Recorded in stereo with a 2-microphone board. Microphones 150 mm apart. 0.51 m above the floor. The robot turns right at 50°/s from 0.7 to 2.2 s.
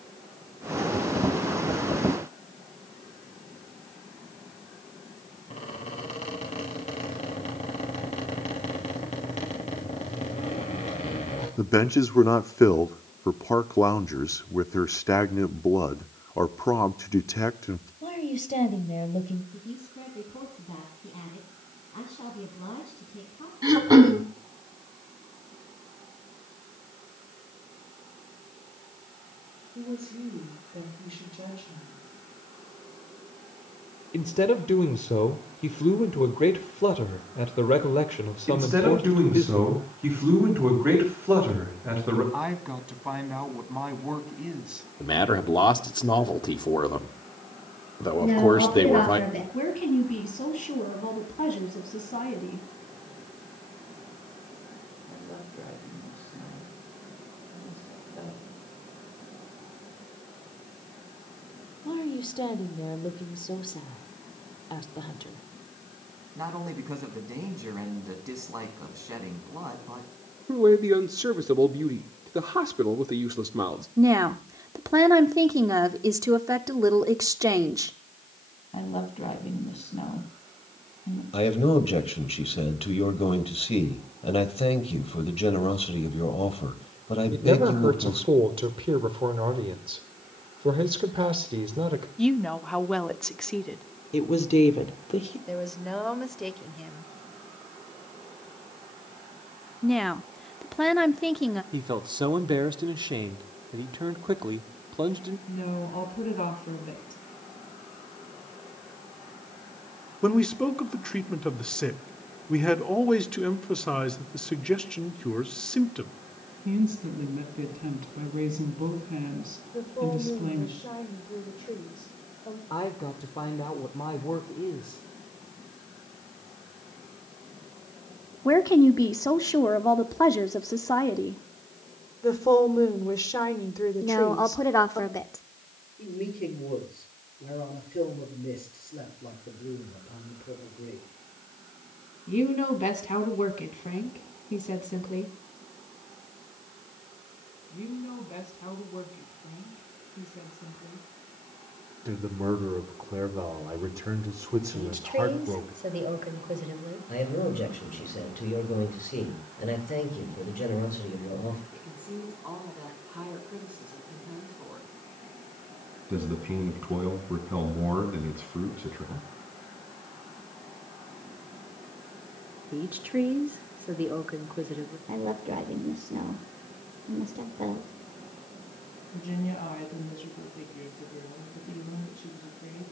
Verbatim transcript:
The benches were not filled for park loungers with their stagnant blood are prompt to detect and... Why are you standing there looking... If you spread reports of that, he added, I shall be obliged to take property. Who was you that you should judge him? Instead of doing so, he flew into a great flutter at the recollection of some Instead of doing business. so, he flew into a great flutter at the... Re I've got to find out what my work is. The matter had lost its novelty for them. Though, of now, course, they were... Where can you be so sure of all the pleasures of society? I love driving in the snow. I must have Why are you standing there looking so sad? Asked the hunter. Not only because of the danger and the dislike of shedding blood, but... Away the unserviceable beauty, to the hospital with the useless mouths. Now, the plan I'm thinking of is to effect a little exchange. I love driving in the snow. I have no objection, she said, to your going to sea, and I thank you for the generosity of your offer, but I it beg you... It never hurts a fool to appear before an audience, for his capacity is not a... You know how well it succeeded. It was David. The he there was no mistaking him. Now, the plan I'm thinking of... He felt so embarrassed and ashamed that he turned quickly, plunged in... No, I'll put it off for a bit. When we spoke of the treatment of the sick, we had always to emphasize that the suggestion cures symptom. He instantly met the attempt by raising both hands and displaying... The shining through the trees. I've got to find out what my work is. Where can you be so sure of all the pleasures of society? The full moon was shining through the no, trees. No, I'll put it off for a bit. In meeting woods, whereon a film of mist slept like the bloom upon the purple grape. You know best how to work it, Frank, he said simply. You know best how to work it, Frank, he said simply. After the murder of Clerval, I returned to Switzerland heartbroken, said the Orc inquisitively. I have no objection, she said, to your going to sea, and I thank you for the generosity of your offer. It conceals all that higher criticism can come for. Does the pain of toil repel more than its fruits attract? Beech trees, said the Orc inquisitively. I love driving in the snow. I must have both. Virginia eyed the miserable figure of the girl, but he learned that she was afraid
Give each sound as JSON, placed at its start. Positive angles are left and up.
{"t": 5.5, "sound": "a squeak", "side_deg": 50, "distance_m": 4.5}
{"t": 11.6, "sound": "a man speaking", "side_deg": 20, "distance_m": 0.7}
{"t": 18.0, "sound": "a woman speaking", "side_deg": 55, "distance_m": 2.5}
{"t": 19.5, "sound": "a woman speaking", "side_deg": 40, "distance_m": 4.5}
{"t": 23.6, "sound": "throat clearing", "side_deg": -25, "distance_m": 2.5}
{"t": 29.8, "sound": "a woman speaking", "side_deg": -40, "distance_m": 9.5}
{"t": 34.1, "sound": "a man speaking", "side_deg": 50, "distance_m": 1.3}
{"t": 38.5, "sound": "a man speaking", "side_deg": -15, "distance_m": 8.0}
{"t": 42.3, "sound": "a man speaking", "side_deg": -5, "distance_m": 3.0}
{"t": 45.0, "sound": "a man speaking", "side_deg": 30, "distance_m": 1.4}
{"t": 48.2, "sound": "a woman speaking", "side_deg": 65, "distance_m": 7.0}
{"t": 49.5, "sound": "a woman speaking", "side_deg": 60, "distance_m": 5.5}
{"t": 55.1, "sound": "a woman speaking", "side_deg": 10, "distance_m": 9.0}
{"t": 61.9, "sound": "a woman speaking", "side_deg": 30, "distance_m": 1.8}
{"t": 66.3, "sound": "a man speaking", "side_deg": -25, "distance_m": 4.0}
{"t": 70.5, "sound": "a man speaking", "side_deg": -25, "distance_m": 0.9}
{"t": 74.0, "sound": "a woman speaking", "side_deg": -25, "distance_m": 1.1}
{"t": 78.7, "sound": "a woman speaking", "side_deg": 45, "distance_m": 4.5}
{"t": 81.3, "sound": "a man speaking", "side_deg": 40, "distance_m": 2.0}
{"t": 87.3, "sound": "a man speaking", "side_deg": -35, "distance_m": 1.6}
{"t": 92.2, "sound": "a woman speaking", "side_deg": 5, "distance_m": 0.8}
{"t": 94.1, "sound": "a woman speaking", "side_deg": 45, "distance_m": 1.6}
{"t": 95.5, "sound": "a woman speaking", "side_deg": 0, "distance_m": 1.4}
{"t": 99.8, "sound": "a woman speaking", "side_deg": 0, "distance_m": 0.6}
{"t": 101.7, "sound": "a man speaking", "side_deg": -30, "distance_m": 0.8}
{"t": 105.5, "sound": "a woman speaking", "side_deg": 65, "distance_m": 5.0}
{"t": 110.2, "sound": "a man speaking", "side_deg": 5, "distance_m": 1.2}
{"t": 116.7, "sound": "a woman speaking", "side_deg": -60, "distance_m": 4.0}
{"t": 119.7, "sound": "a woman speaking", "side_deg": 30, "distance_m": 2.0}
{"t": 122.7, "sound": "a man speaking", "side_deg": 35, "distance_m": 1.5}
{"t": 128.4, "sound": "a woman speaking", "side_deg": 25, "distance_m": 1.1}
{"t": 132.2, "sound": "a woman speaking", "side_deg": 25, "distance_m": 2.0}
{"t": 134.0, "sound": "a woman speaking", "side_deg": 20, "distance_m": 1.0}
{"t": 136.0, "sound": "a man speaking", "side_deg": 85, "distance_m": 9.5}
{"t": 142.3, "sound": "a woman speaking", "side_deg": 55, "distance_m": 4.0}
{"t": 147.7, "sound": "a woman speaking", "side_deg": 50, "distance_m": 5.0}
{"t": 152.1, "sound": "a man speaking", "side_deg": -20, "distance_m": 1.9}
{"t": 154.7, "sound": "a woman speaking", "side_deg": -60, "distance_m": 3.0}
{"t": 157.1, "sound": "a man speaking", "side_deg": 65, "distance_m": 8.0}
{"t": 161.7, "sound": "a woman speaking", "side_deg": -10, "distance_m": 6.0}
{"t": 166.1, "sound": "a man speaking", "side_deg": -15, "distance_m": 3.5}
{"t": 172.7, "sound": "a woman speaking", "side_deg": -10, "distance_m": 1.5}
{"t": 175.1, "sound": "a woman speaking", "side_deg": -50, "distance_m": 1.9}
{"t": 179.1, "sound": "a woman speaking", "side_deg": 75, "distance_m": 5.0}